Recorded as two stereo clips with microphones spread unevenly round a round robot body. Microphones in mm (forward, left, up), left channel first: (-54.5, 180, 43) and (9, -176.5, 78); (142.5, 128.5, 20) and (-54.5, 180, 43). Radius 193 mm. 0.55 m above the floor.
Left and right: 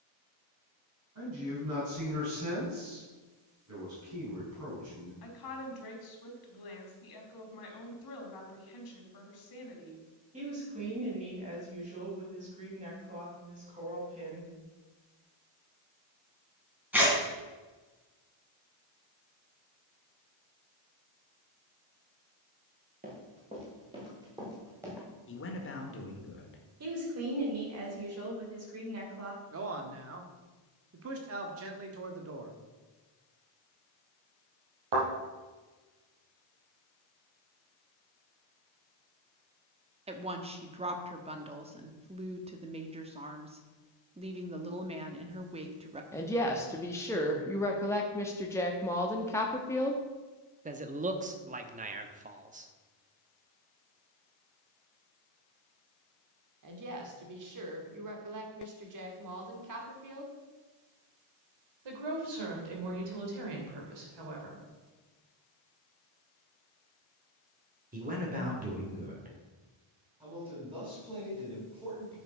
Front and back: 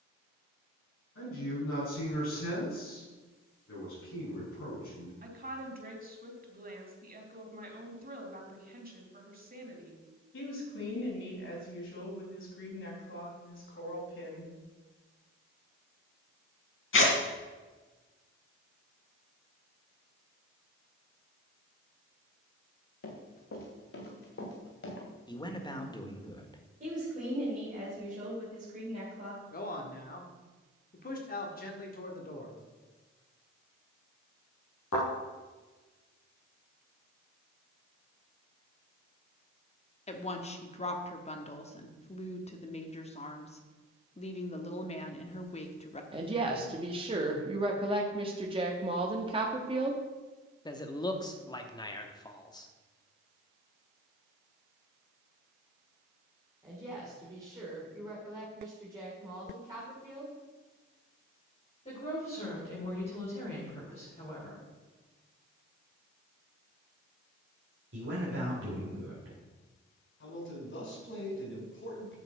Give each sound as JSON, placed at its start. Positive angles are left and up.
{"t": 1.1, "sound": "a man speaking", "azimuth_deg": -30, "distance_m": 5.5}
{"t": 5.2, "sound": "a woman speaking", "azimuth_deg": 120, "distance_m": 3.5}
{"t": 10.3, "sound": "a woman speaking", "azimuth_deg": -10, "distance_m": 4.5}
{"t": 16.9, "sound": "tearing paper", "azimuth_deg": 5, "distance_m": 2.5}
{"t": 23.0, "sound": "running footsteps", "azimuth_deg": -10, "distance_m": 3.5}
{"t": 25.3, "sound": "a man speaking", "azimuth_deg": 50, "distance_m": 1.8}
{"t": 26.8, "sound": "a woman speaking", "azimuth_deg": -130, "distance_m": 2.5}
{"t": 29.5, "sound": "a man speaking", "azimuth_deg": -35, "distance_m": 1.5}
{"t": 34.9, "sound": "a thud", "azimuth_deg": -60, "distance_m": 4.5}
{"t": 40.1, "sound": "a woman speaking", "azimuth_deg": -10, "distance_m": 1.2}
{"t": 46.1, "sound": "a woman speaking", "azimuth_deg": 150, "distance_m": 1.2}
{"t": 50.6, "sound": "a man speaking", "azimuth_deg": -25, "distance_m": 0.9}
{"t": 56.6, "sound": "a woman speaking", "azimuth_deg": -115, "distance_m": 2.0}
{"t": 61.9, "sound": "a woman speaking", "azimuth_deg": -80, "distance_m": 3.0}
{"t": 67.9, "sound": "a man speaking", "azimuth_deg": -150, "distance_m": 2.0}
{"t": 70.2, "sound": "a man speaking", "azimuth_deg": -5, "distance_m": 5.5}